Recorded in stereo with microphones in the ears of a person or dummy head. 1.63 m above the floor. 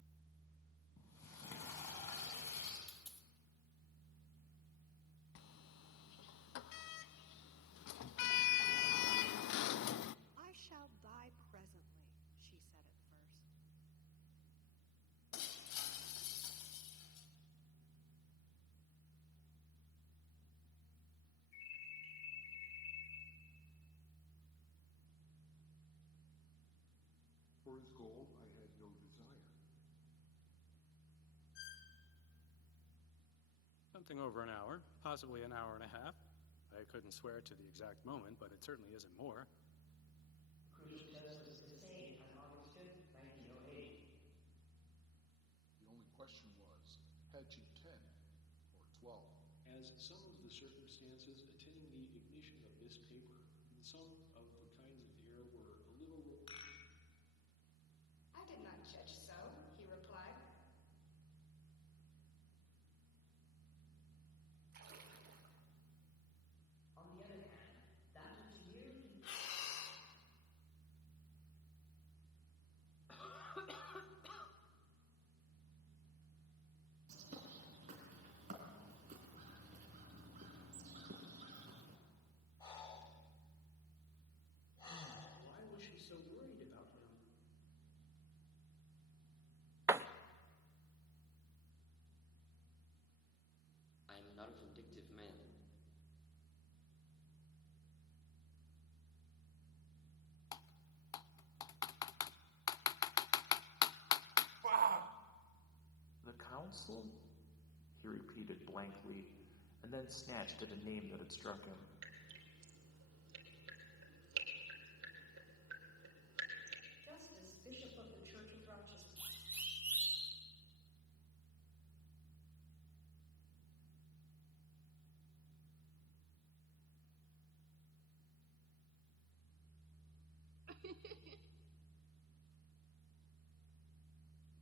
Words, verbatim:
I shall die presently, she said at first. For his gold, I had no desire. Something over an hour, possibly an hour and a half. I couldn't swear to the exact moment, but it certainly isn't more. Crucial justice is eight on August fifth, nineteen oh eight. The only question was, had she ten or twelve? As some of the circumstances attending the ignition of this paper, and some of the kinds of air were a little... I did not judge so, he replied. On the other hand, that was merely... Why was she so worried about him? I am not a vindictive man. The council? He repeated blankly, and then snatched at a name that had struck him. Justice, Bishop of the Church of Rochester.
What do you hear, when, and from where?
1.0 s a sliding door: 10° left (ahead or behind), 8 m
2.9 s a dropped coin: 5° right (ahead or behind), 1.3 m
5.3 s a sliding door: 65° left (ahead or behind), 0.6 m
10.4 s a woman speaking: 35° right (ahead or behind), 0.8 m
15.3 s breaking glass: 70° left (ahead or behind), 4.5 m
21.5 s an alarm: 80° left, 8.5 m
27.6 s a man speaking: 30° left (ahead or behind), 2 m
31.6 s a squeak: 75° left (ahead or behind), 2.5 m
33.9 s a man speaking: 90° left, 0.5 m
40.7 s a man speaking: 15° right (ahead or behind), 10 m
45.8 s a man speaking: 35° right (ahead or behind), 2 m
49.6 s a man speaking: 30° left (ahead or behind), 4.5 m
56.5 s a rattle: 35° left (ahead or behind), 2.5 m
58.3 s a woman speaking: 65° left (ahead or behind), 7 m
64.7 s a splash: 45° right (ahead or behind), 2.5 m
67.0 s a man speaking: centre (ahead or behind), 10 m
69.2 s breathing: 60° left (ahead or behind), 5 m
73.1 s a cough: centre (ahead or behind), 3 m
77.1 s a bird: 55° right (ahead or behind), 4.5 m
82.6 s breathing: 35° left (ahead or behind), 4.5 m
85.3 s a woman speaking: 50° left (ahead or behind), 6.5 m
89.9 s a door slam: 25° right (ahead or behind), 0.6 m
94.1 s a man speaking: 5° right (ahead or behind), 4.5 m
100.5 s typing on a keyboard: 15° left (ahead or behind), 0.5 m
104.6 s a shout: 40° right (ahead or behind), 0.7 m
106.2 s a man speaking: 30° left (ahead or behind), 2.5 m
112.0 s dripping: 75° right (ahead or behind), 3.5 m
117.0 s a woman speaking: 25° right (ahead or behind), 9.5 m
119.2 s a siren: 15° right (ahead or behind), 4.5 m; by 120.3 s 25° right (ahead or behind), 5 m
130.7 s laughter: 60° right (ahead or behind), 0.8 m